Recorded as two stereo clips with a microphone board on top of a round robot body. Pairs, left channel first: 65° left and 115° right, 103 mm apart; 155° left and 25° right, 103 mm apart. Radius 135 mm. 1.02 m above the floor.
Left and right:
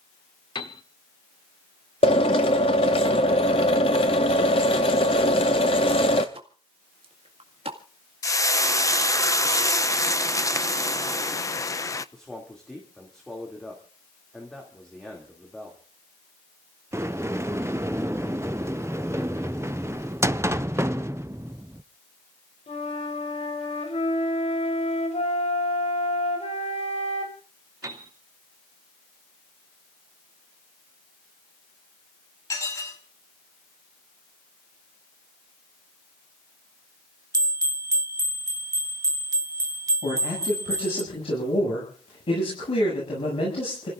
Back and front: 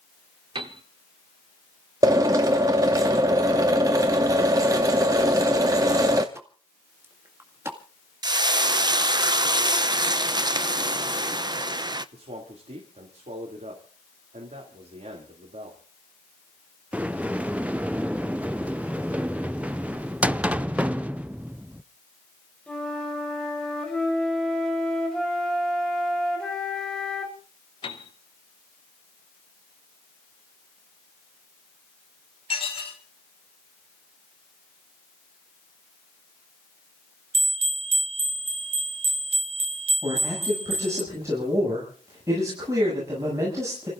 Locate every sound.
0.6 s a piano: 20° left, 0.9 m
2.0 s a drill: 35° left, 0.6 m
6.3 s a pop: 85° right, 2 m
8.2 s frying: 15° left, 0.7 m
12.1 s a man speaking: 20° right, 3 m
16.9 s a sliding door: 85° right, 0.5 m
22.7 s a flute: 75° left, 4.5 m
27.8 s a piano: 170° right, 2.5 m
32.5 s dishes clattering: 125° left, 3 m
37.3 s a bell: 55° right, 1.7 m
40.0 s a man speaking: 40° left, 7.5 m